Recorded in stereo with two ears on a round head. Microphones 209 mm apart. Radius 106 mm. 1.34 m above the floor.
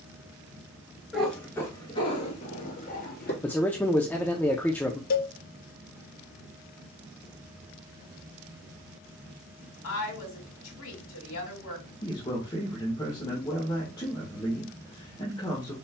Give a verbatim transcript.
But Sir Richmond was evidently a creature of... I was a treat to the other work. He's well favored in person and well liked too, I believe. And comes of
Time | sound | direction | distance
1.1 | a cat meowing | centre (ahead or behind) | 1.8 m
3.4 | a man speaking | 10° left (ahead or behind) | 0.6 m
5.1 | a cowbell | 45° left (ahead or behind) | 0.5 m
9.8 | a woman speaking | 75° left (ahead or behind) | 2.5 m
12.0 | a man speaking | 20° left (ahead or behind) | 1.5 m